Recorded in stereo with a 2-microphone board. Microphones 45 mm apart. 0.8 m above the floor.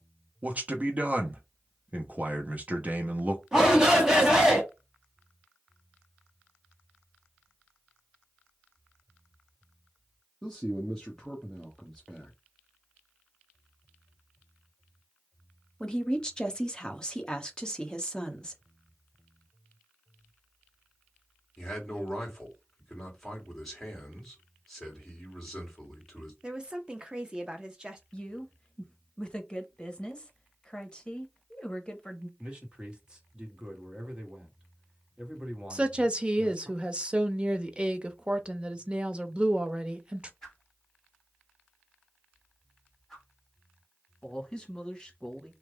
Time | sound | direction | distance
0.4 | a man speaking | 35° right (ahead or behind) | 0.8 m
3.5 | a shout | 15° right (ahead or behind) | 1.9 m
10.4 | a man speaking | 10° left (ahead or behind) | 0.8 m
15.8 | a woman speaking | 15° left (ahead or behind) | 0.8 m
21.6 | a man speaking | 5° left (ahead or behind) | 2 m
26.4 | a woman speaking | 20° right (ahead or behind) | 0.5 m
28.1 | a woman speaking | 20° left (ahead or behind) | 0.8 m
32.4 | a man speaking | 20° right (ahead or behind) | 1.4 m
35.7 | a woman speaking | 25° right (ahead or behind) | 0.7 m
40.4 | a whoosh | 5° left (ahead or behind) | 1.6 m
44.2 | a man speaking | 15° left (ahead or behind) | 1.1 m